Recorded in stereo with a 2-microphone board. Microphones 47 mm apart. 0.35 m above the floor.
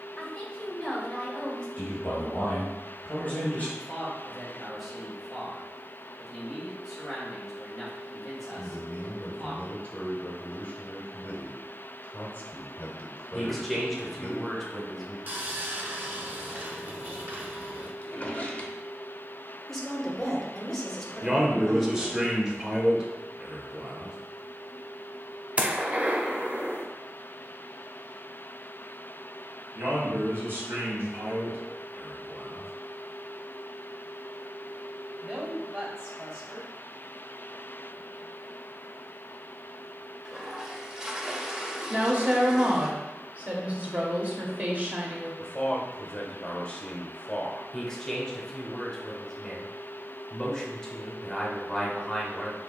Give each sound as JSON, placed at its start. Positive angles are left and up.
{"t": 0.2, "sound": "a woman speaking", "side_deg": 20, "distance_m": 1.3}
{"t": 1.8, "sound": "a man speaking", "side_deg": 35, "distance_m": 1.7}
{"t": 3.8, "sound": "a man speaking", "side_deg": 5, "distance_m": 1.9}
{"t": 8.6, "sound": "a man speaking", "side_deg": 30, "distance_m": 1.0}
{"t": 13.3, "sound": "a man speaking", "side_deg": 5, "distance_m": 1.1}
{"t": 15.3, "sound": "sawing", "side_deg": -40, "distance_m": 0.9}
{"t": 18.0, "sound": "a drawer", "side_deg": 35, "distance_m": 0.6}
{"t": 19.7, "sound": "a woman speaking", "side_deg": 5, "distance_m": 0.9}
{"t": 21.2, "sound": "a man speaking", "side_deg": -15, "distance_m": 0.9}
{"t": 25.6, "sound": "a gunshot", "side_deg": -25, "distance_m": 0.6}
{"t": 29.8, "sound": "a man speaking", "side_deg": -55, "distance_m": 1.6}
{"t": 35.2, "sound": "a woman speaking", "side_deg": -40, "distance_m": 1.6}
{"t": 40.2, "sound": "a toilet flushing", "side_deg": -15, "distance_m": 0.6}
{"t": 41.9, "sound": "a woman speaking", "side_deg": -35, "distance_m": 0.9}
{"t": 45.4, "sound": "a man speaking", "side_deg": 25, "distance_m": 0.9}
{"t": 47.7, "sound": "a man speaking", "side_deg": 15, "distance_m": 1.0}